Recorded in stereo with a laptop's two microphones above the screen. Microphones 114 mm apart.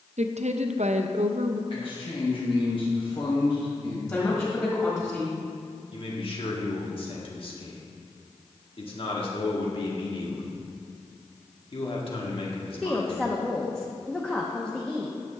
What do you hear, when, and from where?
0.2 s a woman speaking: 80° right, 0.6 m
1.7 s a man speaking: 50° left (ahead or behind), 1.2 m
4.1 s a woman speaking: 25° left (ahead or behind), 1.6 m
5.9 s a man speaking: 50° left (ahead or behind), 1.9 m
12.8 s a woman speaking: 5° left (ahead or behind), 0.6 m